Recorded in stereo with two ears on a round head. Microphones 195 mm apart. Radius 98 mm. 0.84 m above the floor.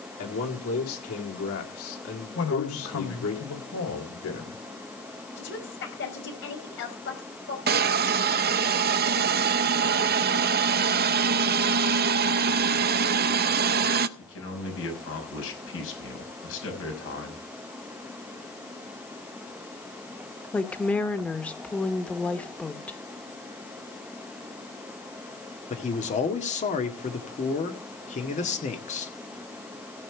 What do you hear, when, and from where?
0.2 s a man speaking: 65° left (ahead or behind), 2.5 m
2.4 s a man speaking: 70° left (ahead or behind), 4 m
5.4 s a woman speaking: 55° left (ahead or behind), 4.5 m
7.7 s a hiss: 45° right (ahead or behind), 0.5 m
14.2 s a man speaking: 65° left (ahead or behind), 5.5 m
20.5 s a woman speaking: 5° left (ahead or behind), 0.9 m
25.7 s a man speaking: 30° left (ahead or behind), 1.8 m